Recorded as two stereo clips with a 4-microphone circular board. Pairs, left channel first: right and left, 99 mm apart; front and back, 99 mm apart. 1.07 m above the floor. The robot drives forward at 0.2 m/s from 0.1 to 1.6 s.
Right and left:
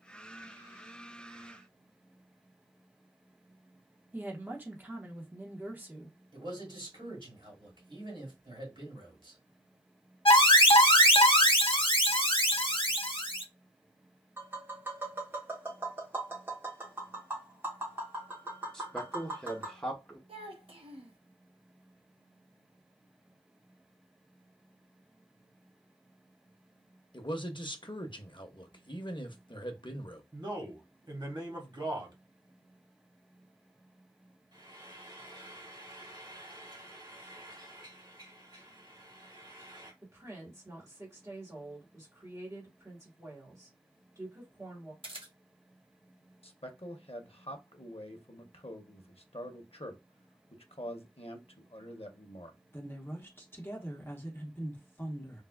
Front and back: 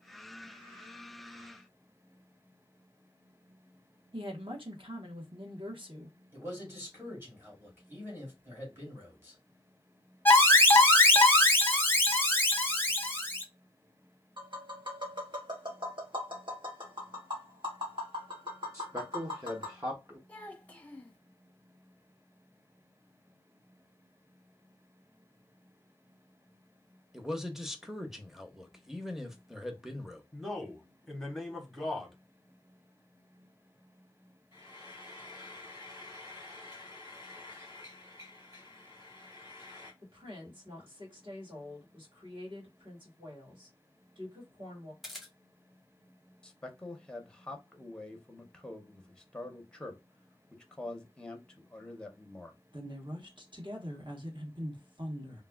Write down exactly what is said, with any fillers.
He had much in common with Ningirsu. It was a discouraging outlook, even if there had been roads. Speckle had hopped... It was a discouraging outlook, even if there had been roads. No, in the name of God. The prince, not six days old, was created Prince of Wales, Duke of Cornwall. Speckle had hopped away from a toad with a startled chirp, which caused Ant to utter that remark. Then they rushed together as it had been thunder.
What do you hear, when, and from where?
4.1 s a woman speaking: 160° left, 0.8 m
6.3 s a man speaking: 115° left, 2 m
10.2 s an alarm: 65° right, 0.6 m
14.4 s tapping: 155° left, 1.5 m
18.7 s a man speaking: 165° right, 0.7 m
20.3 s a child speaking: 75° left, 0.8 m
27.1 s a man speaking: 95° right, 0.6 m
30.3 s a man speaking: 90° left, 0.9 m
34.5 s frying: 120° left, 2.5 m
40.0 s a woman speaking: 145° left, 1.4 m
45.0 s a camera shutter: 90° left, 0.9 m
46.4 s a man speaking: 80° right, 0.5 m
52.7 s a woman speaking: 155° right, 0.9 m